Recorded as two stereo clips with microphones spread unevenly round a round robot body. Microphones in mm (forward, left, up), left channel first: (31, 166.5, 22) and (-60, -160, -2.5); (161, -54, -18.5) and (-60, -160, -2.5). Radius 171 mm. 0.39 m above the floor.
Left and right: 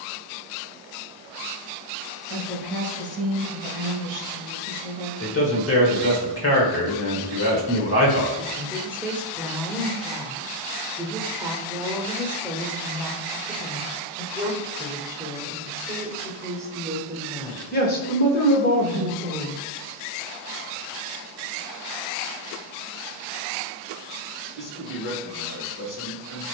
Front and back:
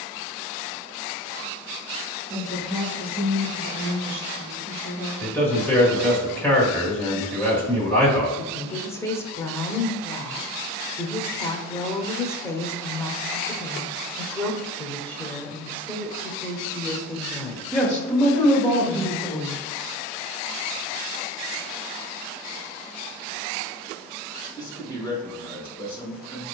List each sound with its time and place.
2.3 s a woman speaking: 145° left, 1.8 m
5.2 s a man speaking: 100° left, 1.7 m
8.4 s a woman speaking: 35° right, 0.8 m
14.2 s a woman speaking: 45° right, 1.0 m
17.7 s a man speaking: 110° left, 1.1 m
24.6 s a man speaking: 95° left, 2 m